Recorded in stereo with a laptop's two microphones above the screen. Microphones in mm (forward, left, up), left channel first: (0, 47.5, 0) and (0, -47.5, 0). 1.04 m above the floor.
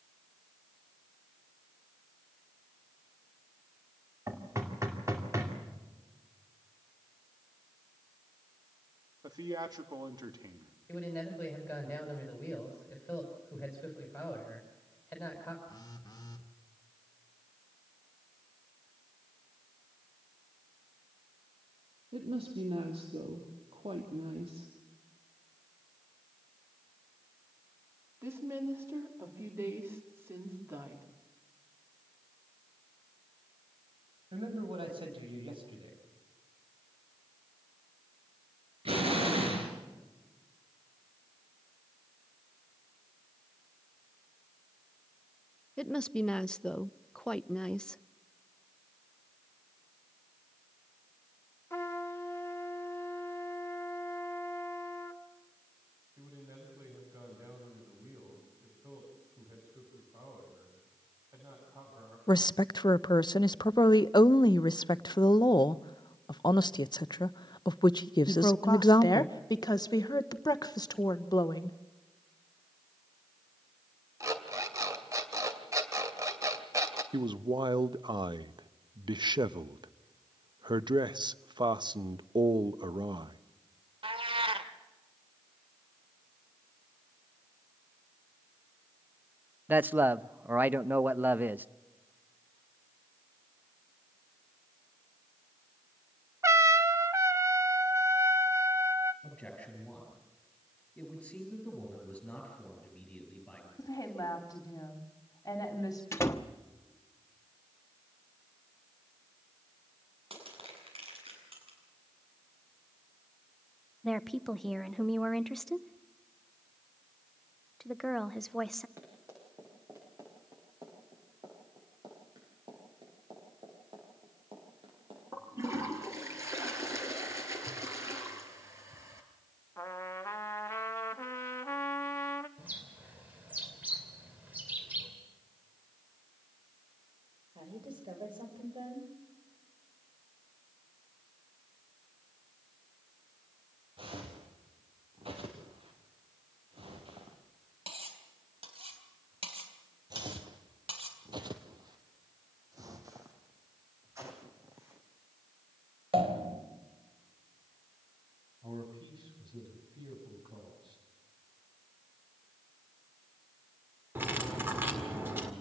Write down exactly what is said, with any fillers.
A theatrical entertainment. He would inevitably have gone down under the wheels if Philip, who had swiftly followed her, had not caught them. It must be nice, though. Quite nice. This minister a few days since died. Remember what I said to you yesterday. It must be nice, though. Quite nice. He would inevitably have gone down under the wheels if Philip, who had swiftly followed her, had not caught her. Respect for a person is probably only respect for the law, of honesty, et cetera, of which he gives us an example. There because we heard the breakfast horn blowing. He was wild-eyed, dishevelled, her dress fastened all awry. That's love, or I don't know what love is. Objection one. It would seem that the woman was not formed immediately by... I laughed at him, and at Miss... There are people here in whom you are interested? To the girl, his voice... Have you discovered something then? Our peace was at a fearful cost.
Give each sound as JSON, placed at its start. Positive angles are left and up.
{"t": 4.3, "sound": "knocking", "side_deg": -35, "distance_m": 2.5}
{"t": 9.2, "sound": "a man speaking", "side_deg": -45, "distance_m": 2.0}
{"t": 10.9, "sound": "a man speaking", "side_deg": 10, "distance_m": 5.0}
{"t": 15.7, "sound": "a phone buzzing", "side_deg": 40, "distance_m": 1.1}
{"t": 22.1, "sound": "a woman speaking", "side_deg": -75, "distance_m": 2.5}
{"t": 28.2, "sound": "a woman speaking", "side_deg": -25, "distance_m": 3.0}
{"t": 34.3, "sound": "a man speaking", "side_deg": -65, "distance_m": 6.0}
{"t": 38.9, "sound": "an explosion", "side_deg": -80, "distance_m": 4.5}
{"t": 45.8, "sound": "a woman speaking", "side_deg": 10, "distance_m": 0.5}
{"t": 51.7, "sound": "a trumpet", "side_deg": 25, "distance_m": 1.1}
{"t": 56.2, "sound": "a man speaking", "side_deg": -35, "distance_m": 7.0}
{"t": 62.3, "sound": "a woman speaking", "side_deg": 50, "distance_m": 0.6}
{"t": 68.3, "sound": "a woman speaking", "side_deg": 45, "distance_m": 1.0}
{"t": 74.2, "sound": "an alarm clock", "side_deg": -35, "distance_m": 2.0}
{"t": 77.1, "sound": "a man speaking", "side_deg": -50, "distance_m": 0.8}
{"t": 84.0, "sound": "a cat meowing", "side_deg": -70, "distance_m": 1.4}
{"t": 89.7, "sound": "a man speaking", "side_deg": -20, "distance_m": 0.6}
{"t": 96.4, "sound": "a trumpet", "side_deg": -30, "distance_m": 0.8}
{"t": 99.2, "sound": "a man speaking", "side_deg": 10, "distance_m": 6.5}
{"t": 103.8, "sound": "a woman speaking", "side_deg": 35, "distance_m": 2.5}
{"t": 106.1, "sound": "a door slam", "side_deg": 30, "distance_m": 1.2}
{"t": 110.3, "sound": "crushing", "side_deg": -80, "distance_m": 7.5}
{"t": 114.0, "sound": "a woman speaking", "side_deg": 5, "distance_m": 0.6}
{"t": 119.0, "sound": "running footsteps", "side_deg": -25, "distance_m": 7.5}
{"t": 125.3, "sound": "a toilet flushing", "side_deg": -30, "distance_m": 3.5}
{"t": 129.8, "sound": "a trumpet", "side_deg": 30, "distance_m": 0.8}
{"t": 132.6, "sound": "a bird", "side_deg": -20, "distance_m": 3.0}
{"t": 137.6, "sound": "a woman speaking", "side_deg": -60, "distance_m": 5.5}
{"t": 144.0, "sound": "footsteps", "side_deg": -65, "distance_m": 3.5}
{"t": 147.9, "sound": "cutlery clinking", "side_deg": -80, "distance_m": 3.5}
{"t": 150.1, "sound": "footsteps", "side_deg": -50, "distance_m": 1.6}
{"t": 156.1, "sound": "a pop", "side_deg": -75, "distance_m": 3.0}
{"t": 158.6, "sound": "a man speaking", "side_deg": -50, "distance_m": 8.5}
{"t": 164.2, "sound": "cutlery clinking", "side_deg": -20, "distance_m": 2.0}